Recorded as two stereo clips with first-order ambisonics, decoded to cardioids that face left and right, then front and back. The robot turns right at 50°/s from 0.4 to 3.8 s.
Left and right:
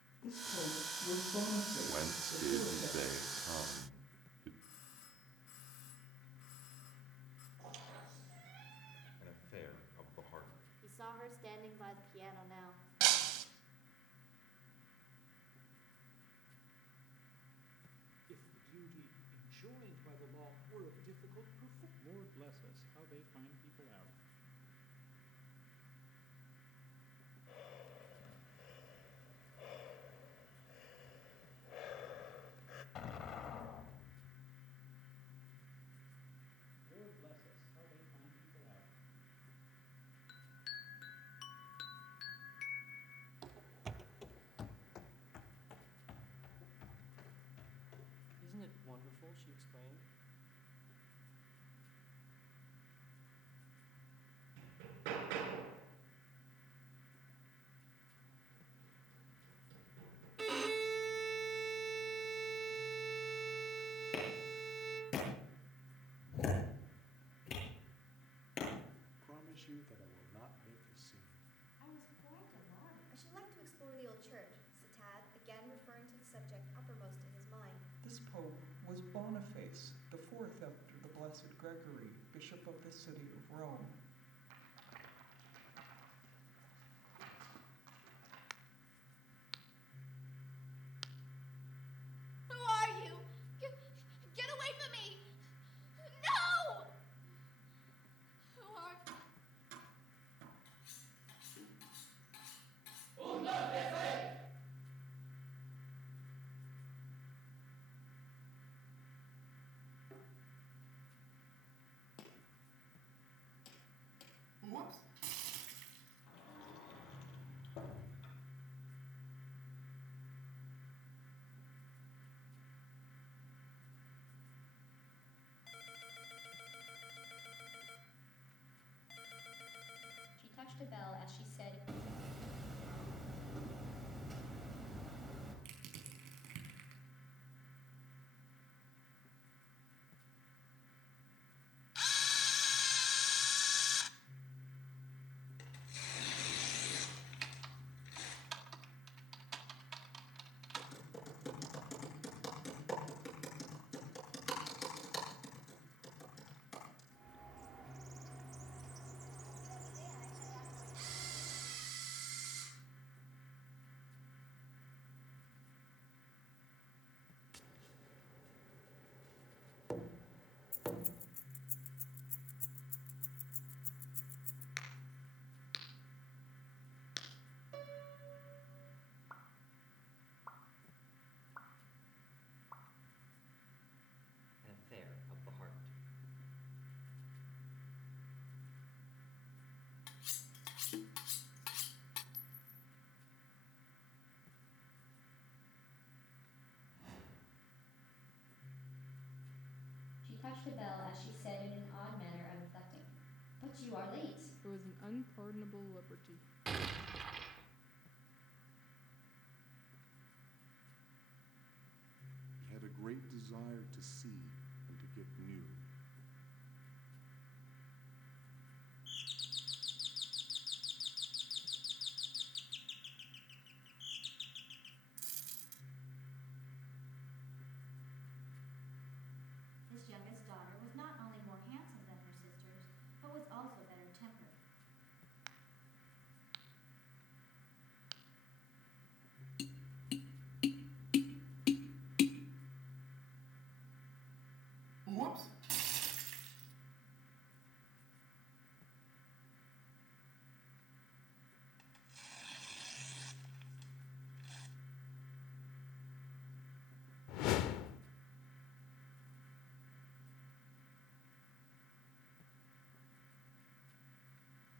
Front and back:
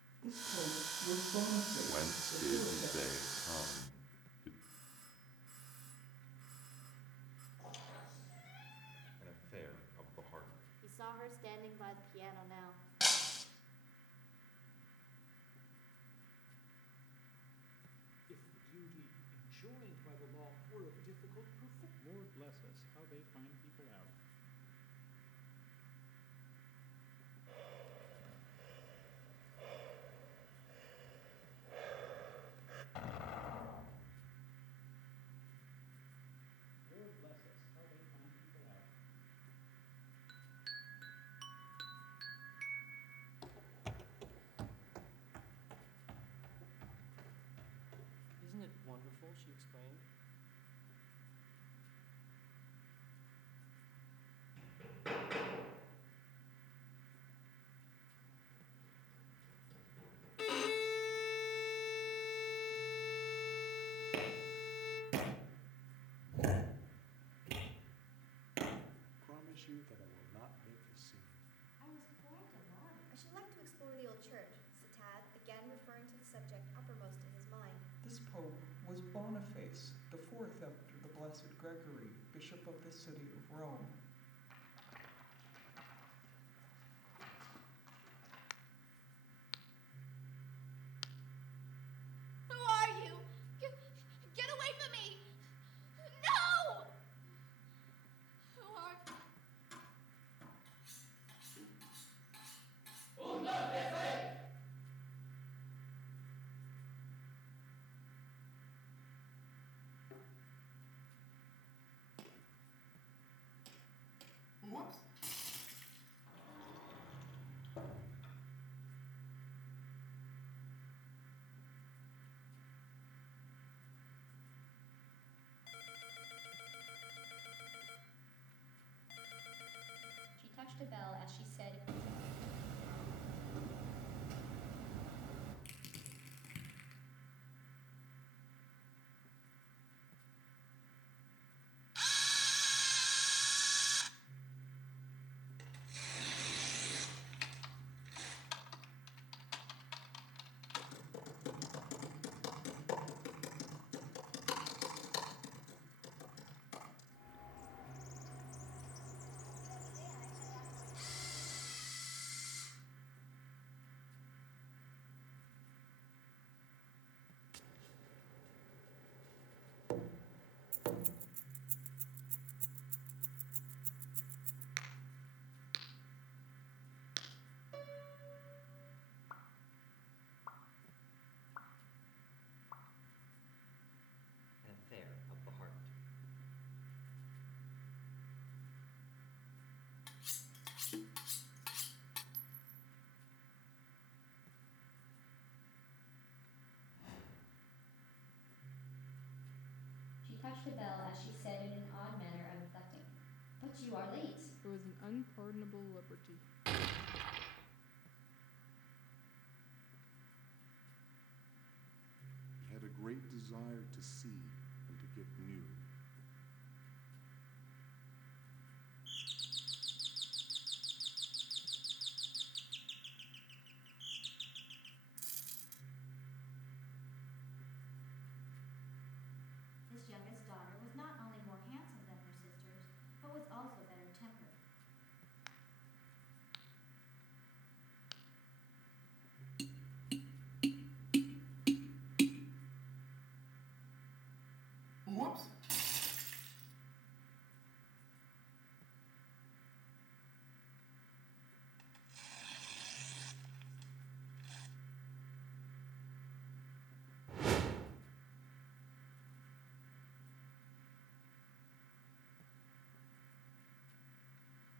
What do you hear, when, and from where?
0.2 s a woman speaking: 135° left, 7 m; by 2.9 s 105° right, 7 m
1.9 s a man speaking: 150° right, 1.5 m; by 4.5 s 50° right, 1.5 m
4.6 s a doorbell: 105° left, 4 m
7.6 s a squeak: 55° right, 4.5 m
9.2 s a man speaking: 100° left, 3 m
10.8 s a woman speaking: 160° right, 1.5 m
13.0 s breaking glass: 85° right, 2.0 m
18.3 s a man speaking: 55° right, 1.7 m
22.0 s a man speaking: 85° right, 1.0 m
27.5 s breathing: 130° left, 0.9 m
33.0 s an explosion: 40° left, 1.4 m
36.8 s a man speaking: 20° left, 2.5 m
40.3 s a chime: 115° left, 0.9 m
43.4 s running footsteps: 55° right, 1.0 m; by 48.3 s 140° left, 6 m
48.4 s a man speaking: 170° right, 1.6 m
54.6 s hammering: 95° right, 5.5 m
60.4 s a violin: 20° right, 0.6 m
64.1 s a clap: 145° left, 10 m
69.0 s a man speaking: 170° right, 1.8 m
71.8 s a woman speaking: 55° left, 4.5 m
73.1 s a woman speaking: 165° right, 3.5 m
78.0 s a woman speaking: 95° right, 3 m
84.5 s a rattle: 90° right, 5 m
88.5 s a crack: 15° right, 0.6 m
92.5 s a shout: 175° left, 1.2 m
99.1 s tapping: 90° right, 4.5 m
100.7 s cutlery clinking: 95° left, 8.5 m
103.2 s a shout: 100° right, 1.3 m
110.1 s a thud: 5° right, 6 m
112.2 s chopping: 135° left, 5 m
114.6 s breaking glass: 90° right, 3.5 m
116.3 s a sliding door: 55° left, 6.5 m
125.7 s a ringtone: 20° left, 1.5 m
130.4 s a woman speaking: 145° left, 4.5 m
131.9 s hammering: 170° right, 4 m
135.7 s crushing: 50° right, 4.5 m
141.9 s a camera shutter: 105° left, 0.6 m
145.6 s tearing paper: 110° left, 4.5 m
147.4 s typing on a keyboard: 30° right, 1.7 m
150.8 s typing on a keyboard: 10° left, 9 m
157.1 s a bird: 30° right, 1.7 m
160.9 s a camera shutter: 65° right, 6.5 m
167.5 s tapping: 175° right, 1.1 m
170.7 s keys jangling: 155° left, 0.8 m
174.8 s a crack: 165° left, 2.5 m
177.7 s a piano: 125° right, 1.4 m
179.3 s a pop: straight ahead, 1.8 m
184.6 s a man speaking: 15° right, 3 m
190.1 s cutlery clinking: 65° left, 0.5 m
192.3 s a clink: 155° left, 1.8 m
196.9 s a whoosh: 20° right, 2 m
200.2 s a woman speaking: 35° left, 4 m
204.6 s a woman speaking: 10° left, 0.5 m
206.7 s an explosion: 160° right, 1.5 m
212.6 s a man speaking: 120° right, 1.0 m
219.1 s a doorbell: 105° left, 0.9 m
225.2 s a dropped coin: 125° right, 1.0 m
229.9 s a woman speaking: 80° right, 6.5 m
235.5 s a crack: 80° right, 0.8 m
239.6 s tapping: 110° left, 0.7 m
245.1 s breaking glass: 125° right, 3 m
251.8 s tearing paper: 170° right, 0.6 m
257.3 s a whoosh: 120° left, 0.7 m